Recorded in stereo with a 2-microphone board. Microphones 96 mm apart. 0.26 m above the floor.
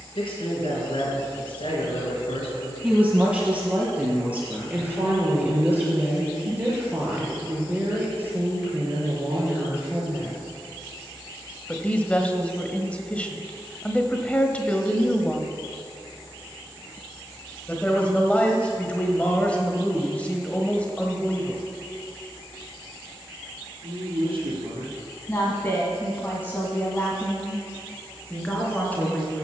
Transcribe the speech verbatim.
Explain that that excited little person. He was much disliked in Worcester, and following a missionary, he did find the very same cleaner the wanderers had met. But these vessels were insufficient, and they prepared to build a new one. That there was an alliance between Mars and the moon seemed almost unbelievable. You used to, Mother. Not a bit, replied Sylvia laughingly. God wants everything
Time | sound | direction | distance
0.1 | a man speaking | 65° left (ahead or behind) | 4.5 m
2.8 | a woman speaking | 15° right (ahead or behind) | 5 m
4.7 | a woman speaking | 20° right (ahead or behind) | 5.5 m
11.7 | a woman speaking | 15° left (ahead or behind) | 1.1 m
17.7 | a man speaking | 15° left (ahead or behind) | 1.3 m
23.8 | a man speaking | 70° right (ahead or behind) | 3.5 m
25.3 | a woman speaking | 20° left (ahead or behind) | 1.6 m
28.3 | a woman speaking | 15° left (ahead or behind) | 3.5 m